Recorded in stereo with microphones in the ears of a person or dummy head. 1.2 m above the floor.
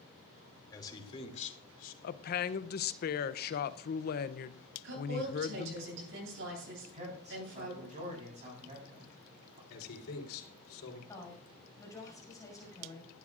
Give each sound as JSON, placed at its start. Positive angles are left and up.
{"t": 0.7, "sound": "a man speaking", "side_deg": 20, "distance_m": 2.5}
{"t": 2.0, "sound": "a woman speaking", "side_deg": 50, "distance_m": 0.7}
{"t": 4.8, "sound": "a woman speaking", "side_deg": -65, "distance_m": 10.0}
{"t": 6.8, "sound": "a man speaking", "side_deg": -40, "distance_m": 8.5}
{"t": 9.7, "sound": "a man speaking", "side_deg": 80, "distance_m": 3.5}
{"t": 11.1, "sound": "a woman speaking", "side_deg": 20, "distance_m": 6.0}